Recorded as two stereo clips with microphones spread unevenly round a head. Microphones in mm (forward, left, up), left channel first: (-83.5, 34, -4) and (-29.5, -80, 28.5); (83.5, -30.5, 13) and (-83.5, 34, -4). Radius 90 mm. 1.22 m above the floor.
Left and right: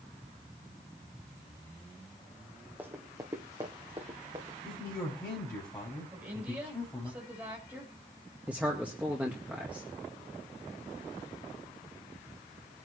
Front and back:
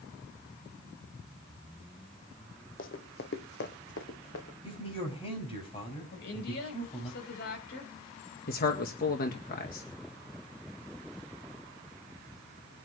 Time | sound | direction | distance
2.8 | running footsteps | straight ahead | 2.0 m
4.6 | a man speaking | 40° left | 7 m
6.1 | a woman speaking | 15° left | 5.5 m
8.5 | a man speaking | 20° left | 1.9 m